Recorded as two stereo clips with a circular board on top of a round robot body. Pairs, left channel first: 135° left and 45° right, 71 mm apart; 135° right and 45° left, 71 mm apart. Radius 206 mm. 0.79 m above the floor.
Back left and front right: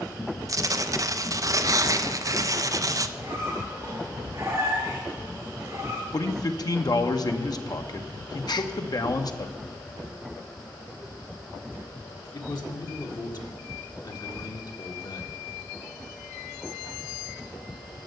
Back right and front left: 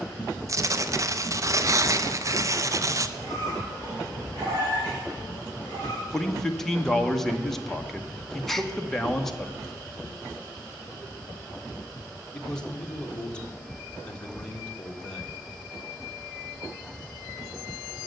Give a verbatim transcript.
Putting fifteen dollars in his pocket, he took the balance out. It was the middle of autumn, and it rained all day.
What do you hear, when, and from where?
0.5 s tearing paper: 5° right, 0.7 m
3.2 s a squeak: 10° left, 5.5 m
6.1 s a man speaking: 140° left, 1.4 m
8.5 s a gasp: 135° left, 1.1 m
12.3 s a man speaking: 145° left, 2.0 m